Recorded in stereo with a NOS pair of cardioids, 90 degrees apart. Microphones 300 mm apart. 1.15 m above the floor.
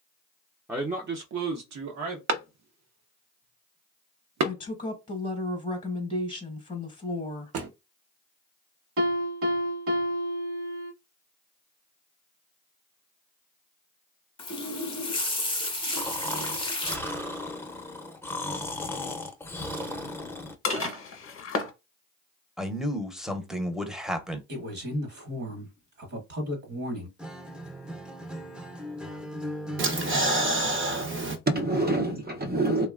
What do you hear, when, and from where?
0.7 s a man speaking: 10° right, 0.5 m; by 2.2 s 80° right, 1.0 m
2.3 s a clap: 60° right, 0.7 m
4.4 s a woman speaking: 25° left, 0.8 m
7.5 s a drawer: 55° right, 0.7 m
9.0 s a piano: 50° right, 1.1 m
14.4 s a running tap: 20° left, 0.8 m
16.0 s snoring: 10° left, 0.6 m
20.6 s dishes clattering: 45° left, 0.9 m
22.6 s a man speaking: straight ahead, 0.7 m
24.5 s a man speaking: 50° right, 1.1 m
27.2 s a guitar: 5° right, 0.5 m
29.8 s breathing: 40° right, 0.6 m
31.5 s a sliding door: 35° right, 0.5 m